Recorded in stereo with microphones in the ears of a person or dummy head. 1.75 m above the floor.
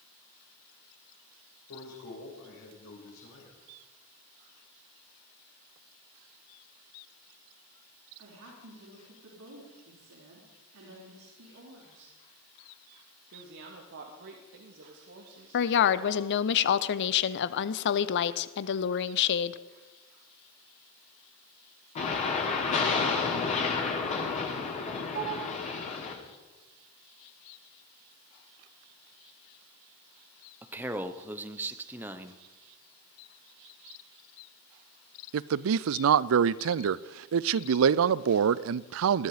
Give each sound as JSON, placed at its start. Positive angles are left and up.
{"t": 1.7, "sound": "a man speaking", "side_deg": 65, "distance_m": 6.0}
{"t": 8.2, "sound": "a woman speaking", "side_deg": -80, "distance_m": 4.0}
{"t": 13.3, "sound": "a woman speaking", "side_deg": -65, "distance_m": 2.0}
{"t": 15.5, "sound": "a woman speaking", "side_deg": 65, "distance_m": 0.8}
{"t": 21.9, "sound": "an explosion", "side_deg": 35, "distance_m": 2.5}
{"t": 25.1, "sound": "dishes clattering", "side_deg": -50, "distance_m": 1.9}
{"t": 30.6, "sound": "a man speaking", "side_deg": -10, "distance_m": 1.1}
{"t": 35.3, "sound": "a man speaking", "side_deg": -70, "distance_m": 0.5}